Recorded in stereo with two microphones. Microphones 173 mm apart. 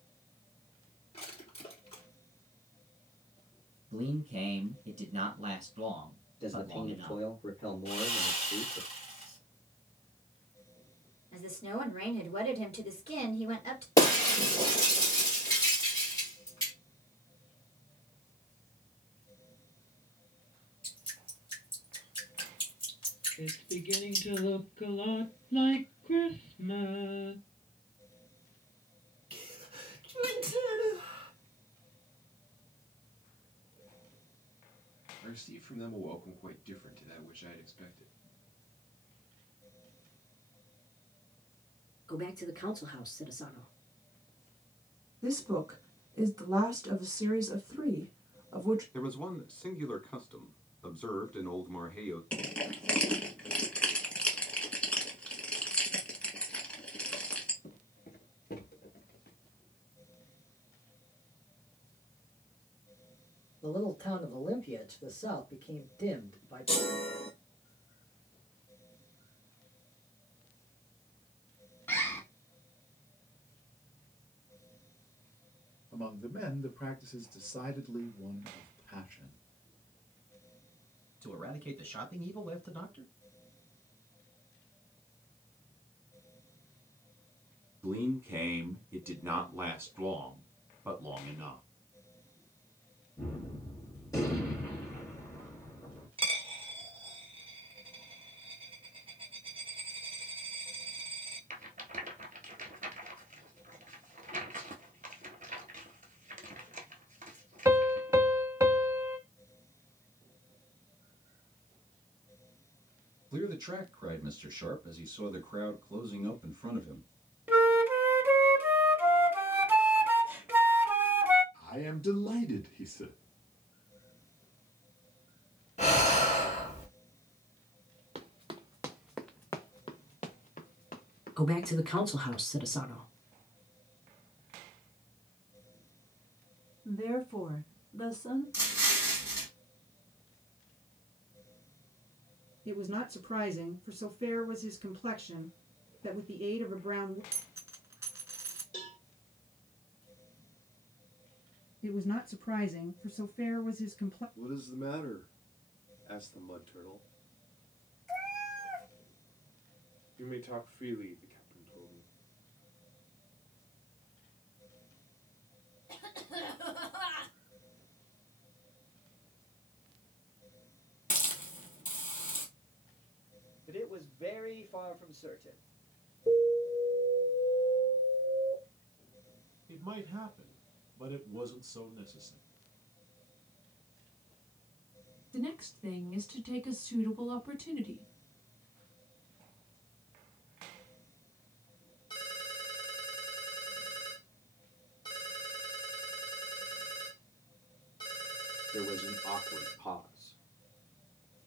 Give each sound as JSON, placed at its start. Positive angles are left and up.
{"t": 1.1, "sound": "crushing", "side_deg": 40, "distance_m": 2.5}
{"t": 3.9, "sound": "a man speaking", "side_deg": -45, "distance_m": 1.6}
{"t": 6.4, "sound": "a man speaking", "side_deg": 30, "distance_m": 2.5}
{"t": 7.8, "sound": "sawing", "side_deg": 40, "distance_m": 2.0}
{"t": 11.3, "sound": "a woman speaking", "side_deg": 40, "distance_m": 3.0}
{"t": 14.0, "sound": "breaking glass", "side_deg": 20, "distance_m": 2.0}
{"t": 20.8, "sound": "dripping", "side_deg": 30, "distance_m": 2.0}
{"t": 23.4, "sound": "singing", "side_deg": 55, "distance_m": 3.0}
{"t": 29.3, "sound": "a sneeze", "side_deg": -35, "distance_m": 1.5}
{"t": 35.2, "sound": "a man speaking", "side_deg": 35, "distance_m": 1.6}
{"t": 42.1, "sound": "a man speaking", "side_deg": 25, "distance_m": 2.0}
{"t": 45.2, "sound": "a woman speaking", "side_deg": -20, "distance_m": 1.2}
{"t": 48.9, "sound": "a man speaking", "side_deg": 10, "distance_m": 1.1}
{"t": 52.3, "sound": "crushing", "side_deg": 5, "distance_m": 1.0}
{"t": 57.6, "sound": "footsteps", "side_deg": 55, "distance_m": 1.3}
{"t": 63.6, "sound": "a man speaking", "side_deg": 25, "distance_m": 2.5}
{"t": 66.7, "sound": "a chime", "side_deg": 40, "distance_m": 1.6}
{"t": 71.9, "sound": "a bird", "side_deg": 15, "distance_m": 1.0}
{"t": 75.9, "sound": "a man speaking", "side_deg": 15, "distance_m": 2.0}
{"t": 81.2, "sound": "a man speaking", "side_deg": 10, "distance_m": 1.4}
{"t": 87.8, "sound": "a man speaking", "side_deg": -15, "distance_m": 1.1}
{"t": 93.2, "sound": "a gunshot", "side_deg": 20, "distance_m": 2.5}
{"t": 96.2, "sound": "a dropped coin", "side_deg": -35, "distance_m": 1.1}
{"t": 101.5, "sound": "a rattle", "side_deg": -55, "distance_m": 1.0}
{"t": 107.7, "sound": "a piano", "side_deg": -15, "distance_m": 0.7}
{"t": 113.3, "sound": "a man speaking", "side_deg": -25, "distance_m": 1.7}
{"t": 117.5, "sound": "a flute", "side_deg": -15, "distance_m": 0.6}
{"t": 121.5, "sound": "a man speaking", "side_deg": 60, "distance_m": 2.5}
{"t": 125.8, "sound": "breathing", "side_deg": 45, "distance_m": 1.4}
{"t": 128.2, "sound": "running footsteps", "side_deg": -40, "distance_m": 1.1}
{"t": 131.4, "sound": "a man speaking", "side_deg": 0, "distance_m": 1.1}
{"t": 136.8, "sound": "a woman speaking", "side_deg": 25, "distance_m": 1.3}
{"t": 138.5, "sound": "an explosion", "side_deg": -15, "distance_m": 1.4}
{"t": 142.7, "sound": "a woman speaking", "side_deg": -40, "distance_m": 1.5}
{"t": 147.3, "sound": "a dropped coin", "side_deg": -15, "distance_m": 0.6}
{"t": 148.7, "sound": "a cowbell", "side_deg": 55, "distance_m": 2.5}
{"t": 151.8, "sound": "a woman speaking", "side_deg": 60, "distance_m": 2.0}
{"t": 154.3, "sound": "a man speaking", "side_deg": 30, "distance_m": 1.9}
{"t": 158.1, "sound": "a cat meowing", "side_deg": 0, "distance_m": 1.3}
{"t": 160.2, "sound": "a man speaking", "side_deg": 50, "distance_m": 2.5}
{"t": 165.9, "sound": "a cough", "side_deg": 25, "distance_m": 3.0}
{"t": 171.1, "sound": "a hiss", "side_deg": 55, "distance_m": 1.1}
{"t": 173.7, "sound": "a man speaking", "side_deg": 40, "distance_m": 2.5}
{"t": 176.3, "sound": "an alarm", "side_deg": 45, "distance_m": 3.0}
{"t": 179.7, "sound": "a man speaking", "side_deg": -20, "distance_m": 1.1}
{"t": 185.3, "sound": "a woman speaking", "side_deg": -15, "distance_m": 1.7}
{"t": 192.1, "sound": "a ringtone", "side_deg": 30, "distance_m": 2.0}
{"t": 198.7, "sound": "a man speaking", "side_deg": 20, "distance_m": 1.8}